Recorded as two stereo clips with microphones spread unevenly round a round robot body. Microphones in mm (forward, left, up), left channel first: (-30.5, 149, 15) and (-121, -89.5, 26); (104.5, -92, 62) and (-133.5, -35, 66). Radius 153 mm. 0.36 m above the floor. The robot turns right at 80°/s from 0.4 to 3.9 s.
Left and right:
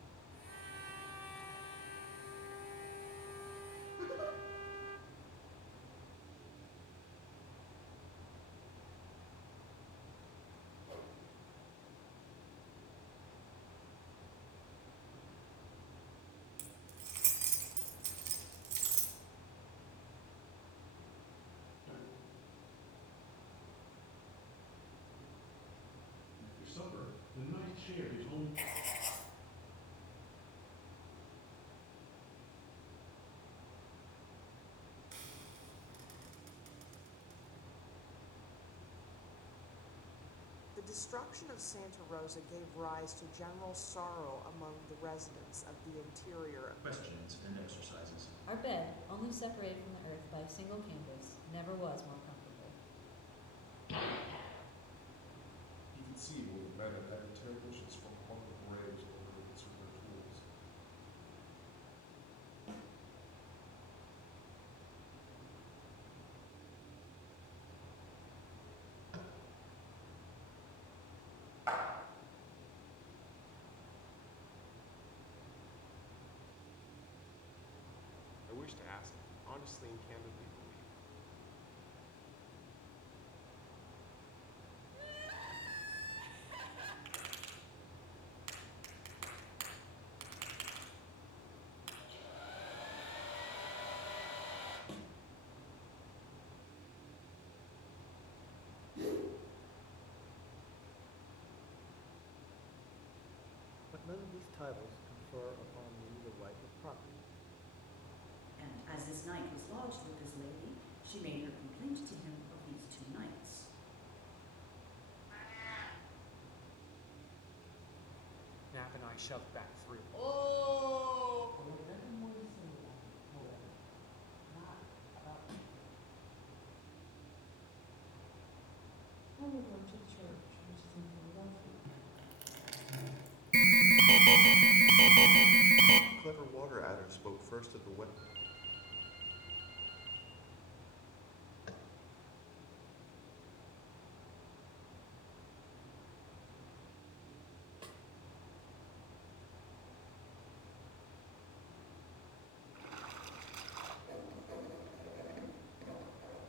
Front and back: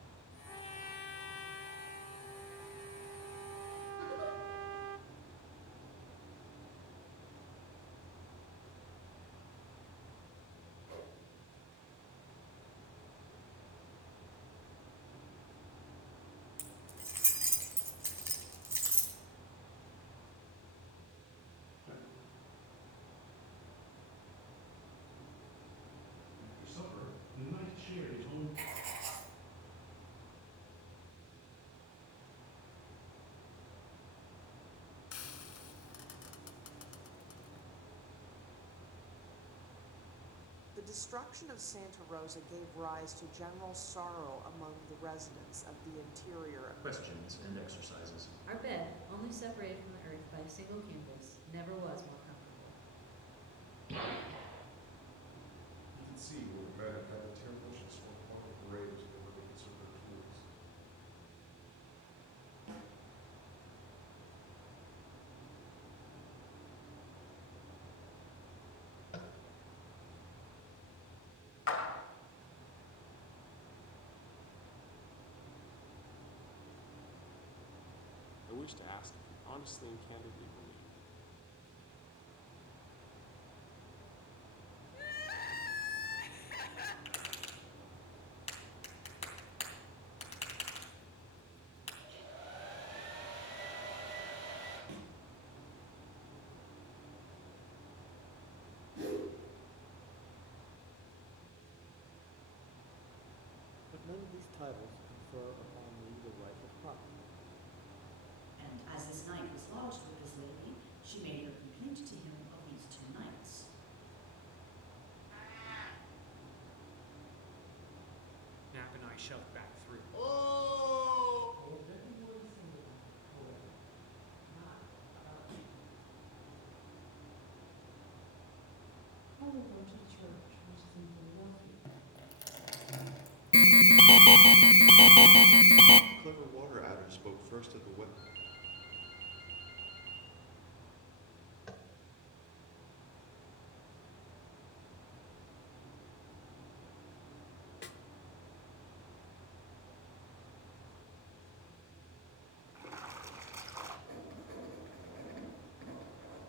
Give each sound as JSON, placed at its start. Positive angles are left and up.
{"t": 0.5, "sound": "a trumpet", "azimuth_deg": -90, "distance_m": 0.6}
{"t": 4.0, "sound": "a giggle", "azimuth_deg": 170, "distance_m": 4.5}
{"t": 10.9, "sound": "a whoosh", "azimuth_deg": 180, "distance_m": 6.0}
{"t": 16.6, "sound": "keys jangling", "azimuth_deg": -115, "distance_m": 3.0}
{"t": 21.9, "sound": "a piano", "azimuth_deg": 100, "distance_m": 7.0}
{"t": 26.4, "sound": "a man speaking", "azimuth_deg": 140, "distance_m": 4.0}
{"t": 28.6, "sound": "writing", "azimuth_deg": 130, "distance_m": 2.0}
{"t": 35.1, "sound": "frying", "azimuth_deg": -45, "distance_m": 1.1}
{"t": 40.8, "sound": "a woman speaking", "azimuth_deg": 115, "distance_m": 0.8}
{"t": 46.8, "sound": "a man speaking", "azimuth_deg": -120, "distance_m": 4.5}
{"t": 48.5, "sound": "a woman speaking", "azimuth_deg": 130, "distance_m": 1.7}
{"t": 53.9, "sound": "a gunshot", "azimuth_deg": 100, "distance_m": 5.5}
{"t": 56.0, "sound": "a man speaking", "azimuth_deg": 130, "distance_m": 2.5}
{"t": 62.7, "sound": "a snare drum", "azimuth_deg": -175, "distance_m": 4.0}
{"t": 69.1, "sound": "tapping", "azimuth_deg": -70, "distance_m": 2.5}
{"t": 71.7, "sound": "a clap", "azimuth_deg": -30, "distance_m": 1.7}
{"t": 78.5, "sound": "a man speaking", "azimuth_deg": 0, "distance_m": 0.8}
{"t": 84.9, "sound": "crying", "azimuth_deg": -45, "distance_m": 0.8}
{"t": 87.0, "sound": "tapping", "azimuth_deg": -75, "distance_m": 3.0}
{"t": 92.0, "sound": "a hair dryer", "azimuth_deg": 115, "distance_m": 4.5}
{"t": 94.9, "sound": "a thud", "azimuth_deg": 160, "distance_m": 4.0}
{"t": 99.0, "sound": "a whoosh", "azimuth_deg": -155, "distance_m": 3.5}
{"t": 103.9, "sound": "a man speaking", "azimuth_deg": 165, "distance_m": 0.9}
{"t": 108.6, "sound": "a woman speaking", "azimuth_deg": 165, "distance_m": 6.0}
{"t": 115.3, "sound": "a cat meowing", "azimuth_deg": 145, "distance_m": 7.0}
{"t": 118.7, "sound": "a man speaking", "azimuth_deg": 140, "distance_m": 1.3}
{"t": 120.1, "sound": "a shout", "azimuth_deg": 5, "distance_m": 1.4}
{"t": 121.6, "sound": "a woman speaking", "azimuth_deg": 140, "distance_m": 2.0}
{"t": 125.5, "sound": "a thud", "azimuth_deg": 160, "distance_m": 7.5}
{"t": 129.4, "sound": "a woman speaking", "azimuth_deg": 150, "distance_m": 7.0}
{"t": 131.8, "sound": "dripping", "azimuth_deg": -85, "distance_m": 2.5}
{"t": 133.5, "sound": "an alarm", "azimuth_deg": -70, "distance_m": 0.6}
{"t": 136.1, "sound": "a man speaking", "azimuth_deg": 135, "distance_m": 1.4}
{"t": 138.2, "sound": "a ringtone", "azimuth_deg": -150, "distance_m": 8.0}
{"t": 141.7, "sound": "tapping", "azimuth_deg": 75, "distance_m": 1.3}
{"t": 147.8, "sound": "a snare drum", "azimuth_deg": -40, "distance_m": 0.7}
{"t": 152.8, "sound": "a splash", "azimuth_deg": -115, "distance_m": 1.1}
{"t": 154.1, "sound": "writing", "azimuth_deg": -165, "distance_m": 7.5}